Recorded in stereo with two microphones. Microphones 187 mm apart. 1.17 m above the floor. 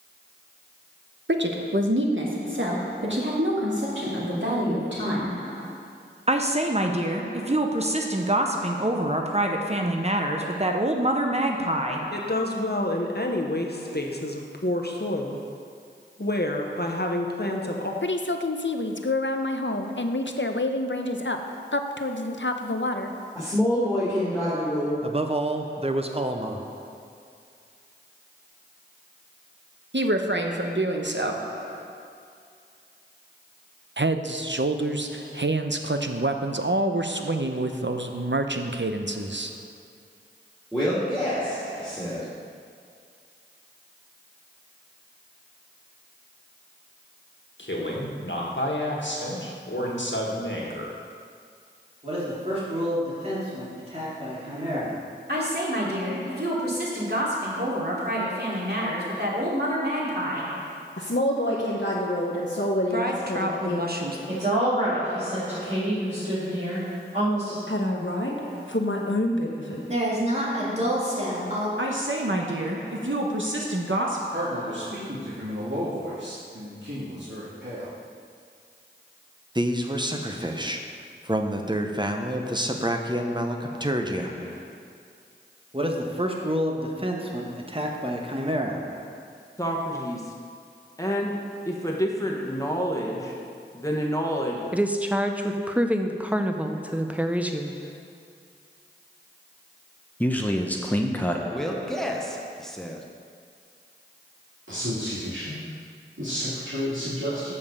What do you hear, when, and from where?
1.3 s a woman speaking: 65° right (ahead or behind), 0.9 m
6.3 s a woman speaking: 35° right (ahead or behind), 0.7 m
12.1 s a woman speaking: 55° left (ahead or behind), 0.9 m
18.0 s a woman speaking: 70° left (ahead or behind), 0.6 m
23.4 s a woman speaking: 10° right (ahead or behind), 3.5 m
25.0 s a man speaking: 30° right (ahead or behind), 0.6 m
29.9 s a woman speaking: 65° right (ahead or behind), 0.8 m
34.0 s a man speaking: 70° right (ahead or behind), 0.6 m
40.7 s a man speaking: 5° left (ahead or behind), 2.5 m
47.6 s a man speaking: 70° left (ahead or behind), 1.6 m
52.0 s a man speaking: 35° right (ahead or behind), 3.5 m
55.3 s a woman speaking: 55° right (ahead or behind), 2.5 m
61.0 s a woman speaking: 65° left (ahead or behind), 1.0 m
62.9 s a woman speaking: 55° right (ahead or behind), 0.9 m
64.3 s a woman speaking: 40° right (ahead or behind), 3.5 m
67.7 s a woman speaking: 75° left (ahead or behind), 1.1 m
69.9 s a woman speaking: 35° right (ahead or behind), 2.5 m
71.8 s a woman speaking: 80° right, 0.9 m
74.3 s a man speaking: 70° right (ahead or behind), 2.5 m
79.5 s a man speaking: 25° right (ahead or behind), 0.7 m
85.7 s a man speaking: 30° right (ahead or behind), 0.9 m
89.6 s a man speaking: 15° left (ahead or behind), 1.3 m
94.7 s a woman speaking: 5° right (ahead or behind), 0.6 m
100.2 s a man speaking: 10° left (ahead or behind), 0.7 m
101.5 s a man speaking: centre (ahead or behind), 0.8 m
104.7 s a man speaking: 85° right, 2 m